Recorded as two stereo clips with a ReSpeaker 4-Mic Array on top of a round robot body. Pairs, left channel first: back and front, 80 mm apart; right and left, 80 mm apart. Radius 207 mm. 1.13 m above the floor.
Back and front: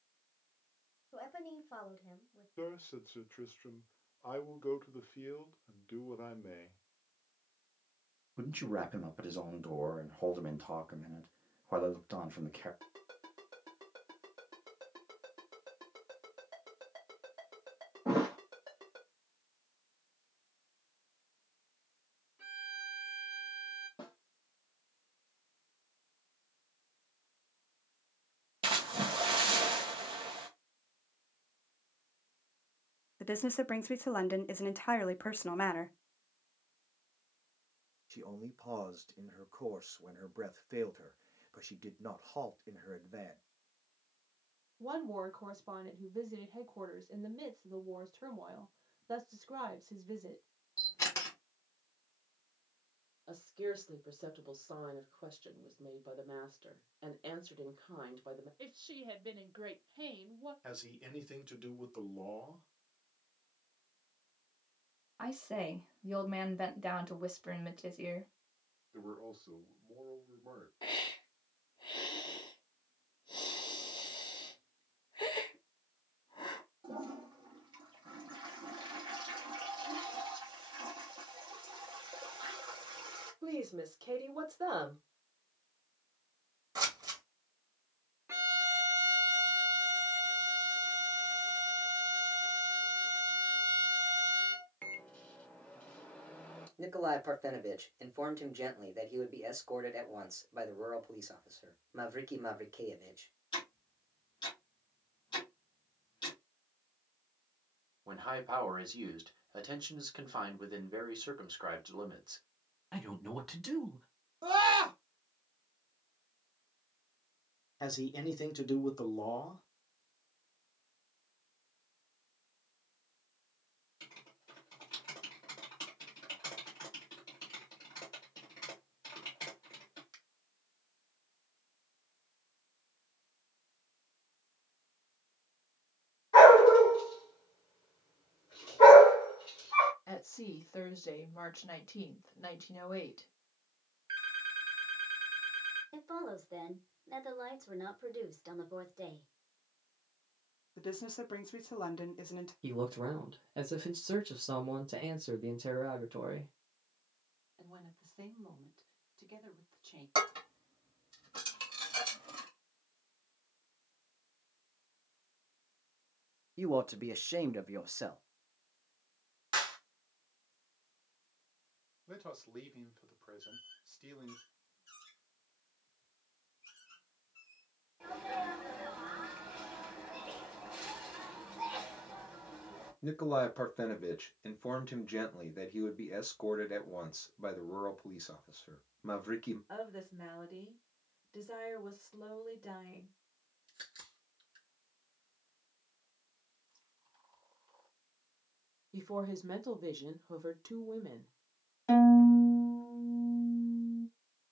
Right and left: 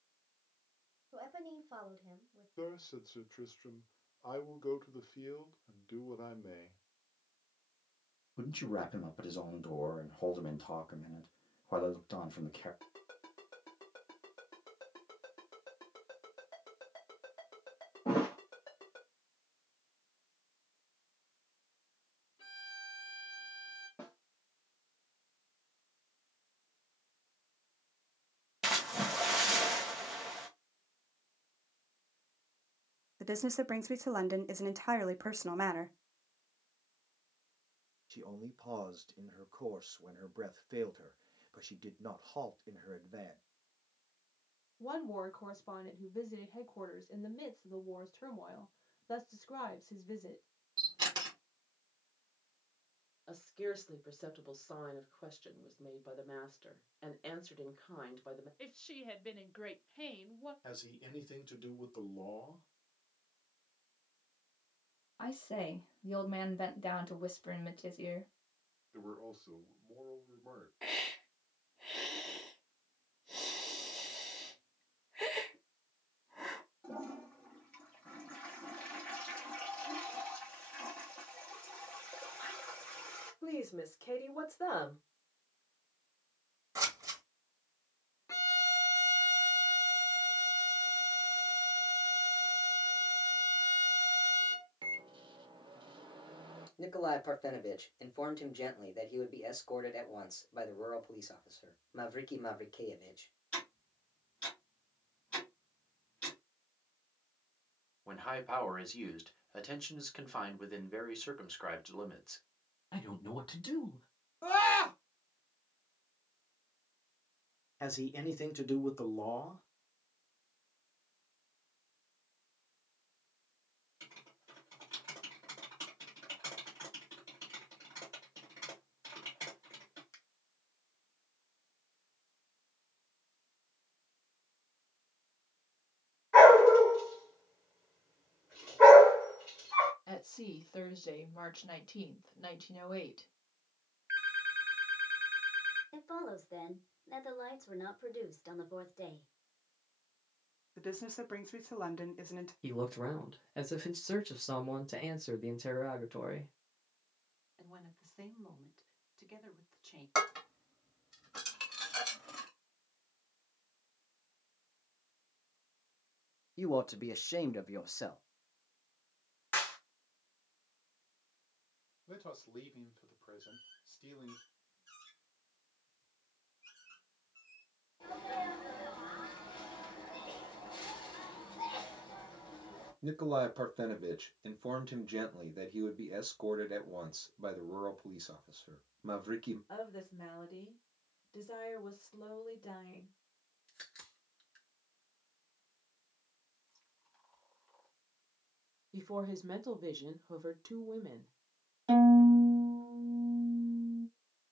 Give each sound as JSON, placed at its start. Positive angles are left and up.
{"t": 1.1, "sound": "a woman speaking", "azimuth_deg": 120, "distance_m": 1.0}
{"t": 2.6, "sound": "a man speaking", "azimuth_deg": -120, "distance_m": 0.9}
{"t": 8.4, "sound": "a man speaking", "azimuth_deg": -70, "distance_m": 0.7}
{"t": 12.8, "sound": "a ringtone", "azimuth_deg": -40, "distance_m": 1.2}
{"t": 18.1, "sound": "a thud", "azimuth_deg": -60, "distance_m": 0.6}
{"t": 22.4, "sound": "a violin", "azimuth_deg": -75, "distance_m": 1.5}
{"t": 24.0, "sound": "a snare drum", "azimuth_deg": -155, "distance_m": 0.6}
{"t": 28.6, "sound": "a splash", "azimuth_deg": 5, "distance_m": 0.6}
{"t": 33.2, "sound": "a woman speaking", "azimuth_deg": 125, "distance_m": 0.6}
{"t": 38.1, "sound": "a man speaking", "azimuth_deg": 50, "distance_m": 0.6}
{"t": 44.8, "sound": "a woman speaking", "azimuth_deg": -45, "distance_m": 0.6}
{"t": 50.8, "sound": "a camera shutter", "azimuth_deg": 125, "distance_m": 0.6}
{"t": 53.3, "sound": "a woman speaking", "azimuth_deg": -5, "distance_m": 1.3}
{"t": 58.6, "sound": "a woman speaking", "azimuth_deg": -10, "distance_m": 0.8}
{"t": 60.6, "sound": "a man speaking", "azimuth_deg": -80, "distance_m": 1.3}
{"t": 65.2, "sound": "a woman speaking", "azimuth_deg": -80, "distance_m": 1.1}
{"t": 68.9, "sound": "a man speaking", "azimuth_deg": 10, "distance_m": 1.4}
{"t": 70.8, "sound": "a hiss", "azimuth_deg": -175, "distance_m": 1.1}
{"t": 76.8, "sound": "a toilet flushing", "azimuth_deg": -15, "distance_m": 1.1}
{"t": 83.4, "sound": "a woman speaking", "azimuth_deg": -35, "distance_m": 1.4}
{"t": 86.8, "sound": "scissors", "azimuth_deg": 40, "distance_m": 1.0}
{"t": 88.3, "sound": "a violin", "azimuth_deg": -50, "distance_m": 0.9}
{"t": 94.8, "sound": "a microwave", "azimuth_deg": 105, "distance_m": 0.8}
{"t": 96.8, "sound": "a man speaking", "azimuth_deg": -55, "distance_m": 1.5}
{"t": 103.5, "sound": "ticking", "azimuth_deg": -165, "distance_m": 0.6}
{"t": 108.1, "sound": "a man speaking", "azimuth_deg": -5, "distance_m": 1.3}
{"t": 112.9, "sound": "a man speaking", "azimuth_deg": -90, "distance_m": 1.2}
{"t": 114.4, "sound": "a scream", "azimuth_deg": -20, "distance_m": 1.0}
{"t": 117.8, "sound": "a man speaking", "azimuth_deg": -150, "distance_m": 1.1}
{"t": 124.0, "sound": "writing", "azimuth_deg": 140, "distance_m": 0.9}
{"t": 130.1, "sound": "a finger snap", "azimuth_deg": -40, "distance_m": 1.5}
{"t": 136.3, "sound": "a dog barking", "azimuth_deg": -165, "distance_m": 1.0}
{"t": 140.1, "sound": "a woman speaking", "azimuth_deg": -125, "distance_m": 0.9}
{"t": 144.1, "sound": "a phone ringing", "azimuth_deg": 30, "distance_m": 0.5}
{"t": 145.9, "sound": "a woman speaking", "azimuth_deg": -40, "distance_m": 1.4}
{"t": 150.8, "sound": "a woman speaking", "azimuth_deg": -165, "distance_m": 0.7}
{"t": 152.6, "sound": "a man speaking", "azimuth_deg": -5, "distance_m": 0.7}
{"t": 157.6, "sound": "a woman speaking", "azimuth_deg": 5, "distance_m": 1.6}
{"t": 160.2, "sound": "dishes clattering", "azimuth_deg": 0, "distance_m": 1.8}
{"t": 166.6, "sound": "a man speaking", "azimuth_deg": -45, "distance_m": 0.6}
{"t": 169.5, "sound": "a clap", "azimuth_deg": -20, "distance_m": 1.4}
{"t": 172.1, "sound": "a man speaking", "azimuth_deg": -80, "distance_m": 1.1}
{"t": 173.4, "sound": "a squeak", "azimuth_deg": -35, "distance_m": 0.5}
{"t": 178.0, "sound": "a sneeze", "azimuth_deg": -75, "distance_m": 1.5}
{"t": 183.0, "sound": "a man speaking", "azimuth_deg": 110, "distance_m": 0.5}
{"t": 189.7, "sound": "a woman speaking", "azimuth_deg": -70, "distance_m": 1.3}
{"t": 193.7, "sound": "a crack", "azimuth_deg": -10, "distance_m": 1.2}
{"t": 198.9, "sound": "a woman speaking", "azimuth_deg": 45, "distance_m": 0.7}
{"t": 201.9, "sound": "a violin", "azimuth_deg": 125, "distance_m": 0.9}